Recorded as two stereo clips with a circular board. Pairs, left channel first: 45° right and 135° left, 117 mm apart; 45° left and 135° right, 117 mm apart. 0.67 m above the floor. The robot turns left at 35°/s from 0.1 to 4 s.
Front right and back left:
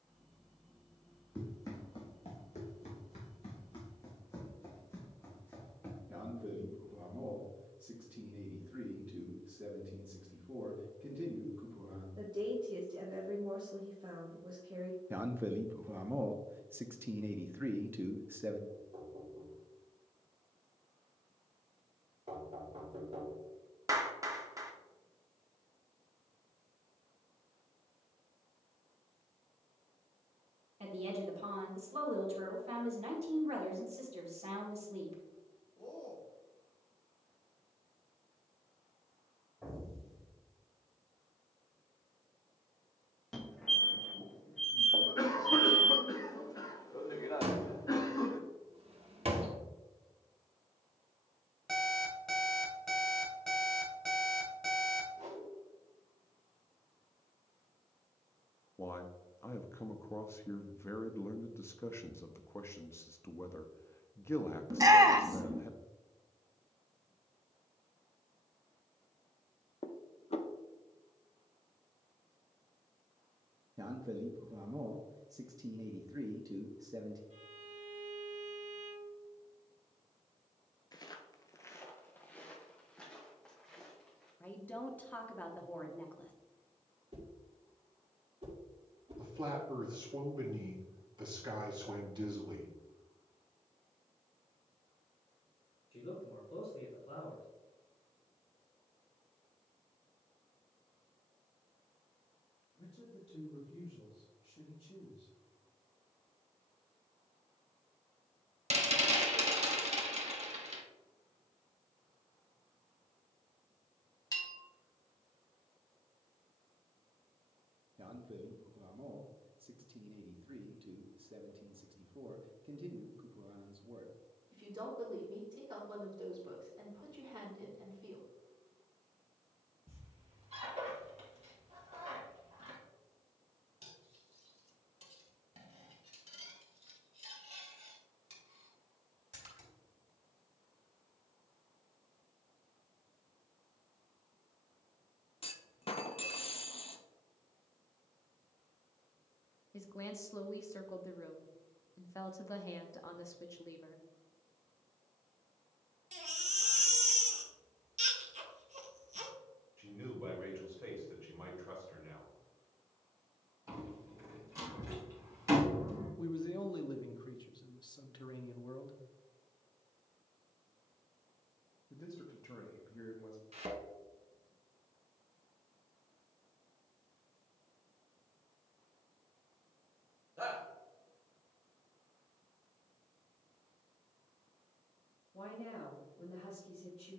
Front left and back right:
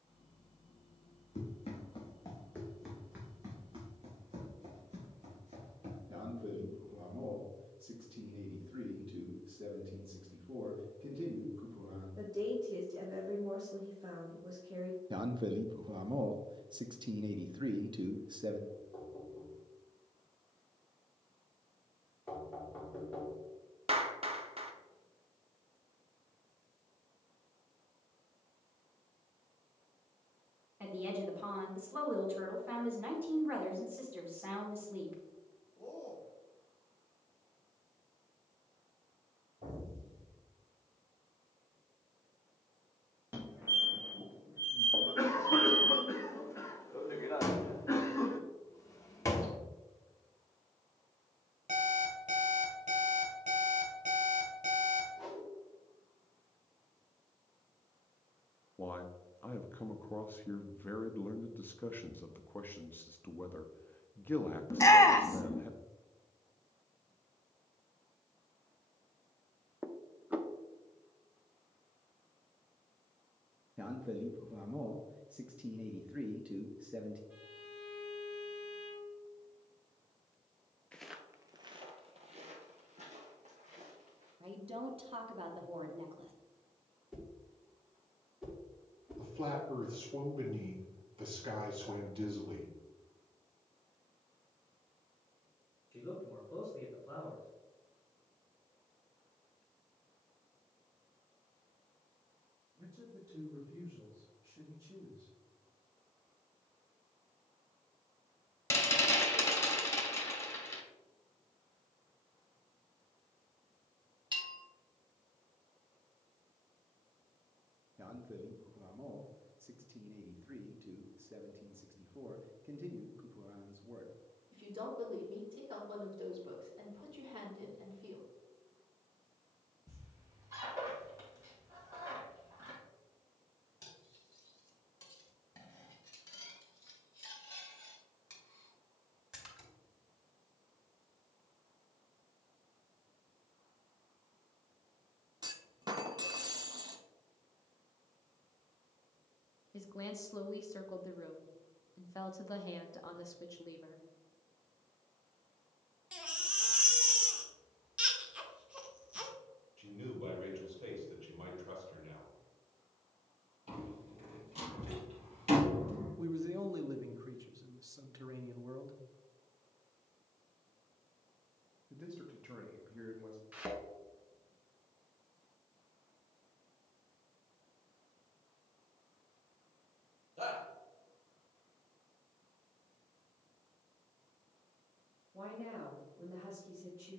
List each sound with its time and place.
1.4 s running footsteps: 30° left, 2 m; by 6.0 s 115° right, 3.5 m
6.1 s a man speaking: 150° right, 1.8 m
12.2 s a woman speaking: 175° left, 1.3 m
15.1 s a man speaking: 160° right, 0.7 m
18.7 s knocking: 125° left, 1.5 m
23.9 s a clap: 165° right, 0.8 m
30.8 s a woman speaking: 150° left, 2.0 m
35.8 s a man speaking: 15° right, 1.4 m
39.6 s an explosion: 135° right, 3.5 m
43.3 s a fire alarm: 125° right, 1.5 m
44.9 s a cough: 5° right, 0.9 m
47.4 s a door slam: 105° left, 1.0 m
51.7 s an alarm clock: 130° right, 1.5 m
55.1 s a whoosh: 140° left, 1.7 m
58.8 s a man speaking: 10° right, 0.6 m
64.7 s a shout: 95° left, 0.8 m
69.8 s dishes clattering: 60° right, 0.5 m
73.8 s a man speaking: 155° left, 0.7 m
77.3 s a violin: 145° left, 1.7 m
80.9 s footsteps: 25° right, 0.7 m; by 84.3 s 130° right, 3 m
84.4 s a woman speaking: 115° right, 1.1 m
87.1 s a whoosh: 145° left, 2 m
89.2 s a man speaking: 175° right, 2.5 m
95.9 s a man speaking: 25° right, 2 m
102.8 s a man speaking: 70° right, 2.5 m
108.7 s a rattle: 115° left, 1.3 m
114.3 s a bell: 95° right, 1.6 m
118.0 s a man speaking: 160° left, 1.0 m
124.5 s a woman speaking: 175° right, 2.5 m
129.9 s a squeak: 160° left, 2 m
133.8 s cutlery clinking: 110° left, 2 m
139.3 s a splash: 140° left, 2.5 m
145.4 s a clunk: 80° right, 0.5 m
149.7 s a woman speaking: straight ahead, 0.8 m
156.1 s a baby crying: 145° left, 1.1 m
159.8 s a man speaking: 155° right, 2.5 m
163.7 s a door slam: 160° right, 2.5 m
166.2 s a man speaking: 85° right, 0.7 m
171.9 s a man speaking: 60° right, 0.9 m
173.5 s a thud: 150° left, 1.1 m
180.4 s a shout: 155° right, 2.5 m
185.3 s a woman speaking: 70° right, 2.5 m